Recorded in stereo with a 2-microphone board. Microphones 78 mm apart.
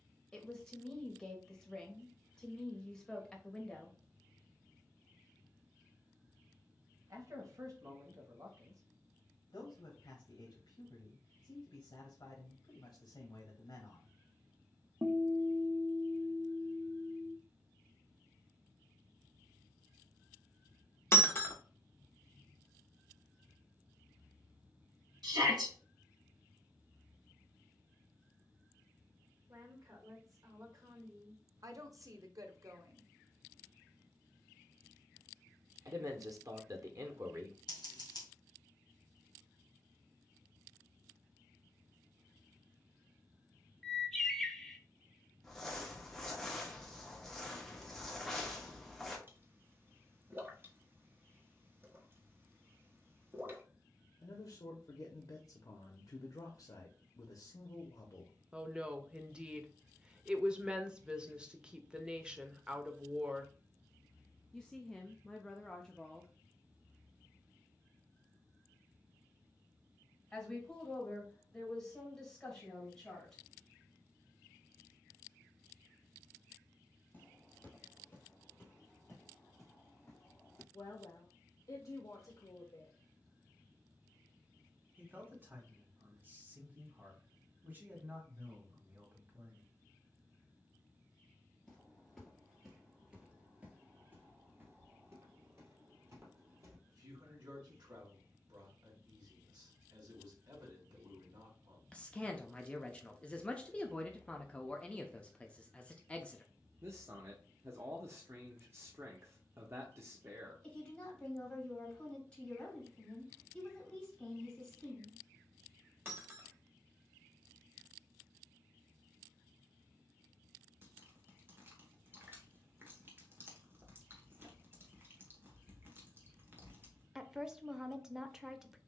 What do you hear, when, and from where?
0.3 s a woman speaking: 10° left (ahead or behind), 1.3 m
7.1 s a man speaking: 50° right (ahead or behind), 1.3 m
9.5 s a man speaking: 70° left (ahead or behind), 1.7 m
15.0 s a guitar: 30° right (ahead or behind), 0.6 m
21.1 s breaking glass: 30° left (ahead or behind), 1.0 m
25.2 s a shout: 85° right, 2 m
29.5 s a woman speaking: 55° right (ahead or behind), 1.9 m
31.6 s a woman speaking: 50° right (ahead or behind), 0.8 m
35.9 s a man speaking: 50° right (ahead or behind), 0.9 m
37.7 s scissors: 70° left (ahead or behind), 2.0 m
43.8 s a bird: 5° left (ahead or behind), 0.7 m
45.4 s crumpling: 5° left (ahead or behind), 0.9 m
49.3 s a pop: 30° right (ahead or behind), 1.0 m
54.2 s a man speaking: 60° left (ahead or behind), 0.8 m
58.5 s a woman speaking: 15° right (ahead or behind), 0.7 m
64.5 s a woman speaking: 10° left (ahead or behind), 0.5 m
70.3 s a woman speaking: 10° left (ahead or behind), 2 m
77.1 s footsteps: 25° left (ahead or behind), 1.7 m
80.7 s a woman speaking: 55° left (ahead or behind), 0.8 m
85.0 s a man speaking: 25° right (ahead or behind), 1.5 m
91.7 s footsteps: 5° left (ahead or behind), 1.9 m; by 96.8 s 50° right (ahead or behind), 2.5 m
96.9 s a man speaking: 75° right (ahead or behind), 2.5 m
101.9 s a man speaking: 15° left (ahead or behind), 0.7 m
106.8 s a man speaking: 40° right (ahead or behind), 0.7 m
110.6 s a woman speaking: 15° left (ahead or behind), 2.5 m
116.0 s breaking glass: 30° right (ahead or behind), 1.3 m
120.8 s dripping: 30° right (ahead or behind), 1.1 m
127.2 s a woman speaking: 10° right (ahead or behind), 0.6 m